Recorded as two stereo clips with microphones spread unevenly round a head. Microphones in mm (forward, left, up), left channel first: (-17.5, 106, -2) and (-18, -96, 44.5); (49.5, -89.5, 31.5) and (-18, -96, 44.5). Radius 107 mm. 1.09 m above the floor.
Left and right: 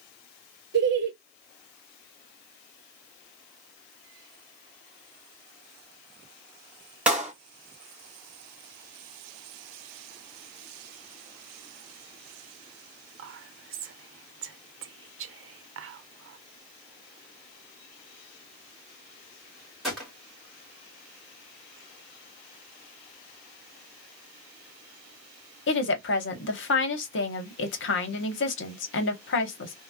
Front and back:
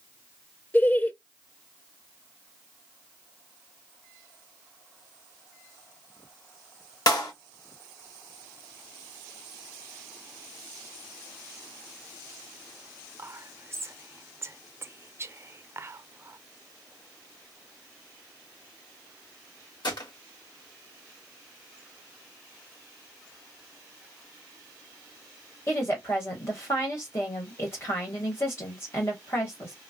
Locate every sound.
0.7 s laughter: 50° right, 0.9 m
7.1 s a clap: straight ahead, 1.5 m
13.2 s whispering: 115° right, 0.7 m
19.8 s a gunshot: 5° right, 1.5 m
25.7 s a woman speaking: 65° left, 0.9 m